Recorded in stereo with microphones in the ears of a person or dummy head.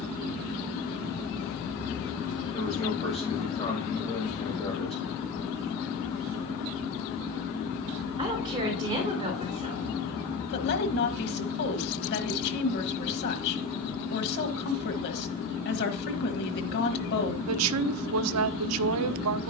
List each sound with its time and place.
2.5 s a man speaking: 30° left (ahead or behind), 6 m
8.2 s a woman speaking: 25° right (ahead or behind), 5 m
10.5 s a woman speaking: 55° left (ahead or behind), 1.4 m
17.5 s a woman speaking: 80° right, 0.7 m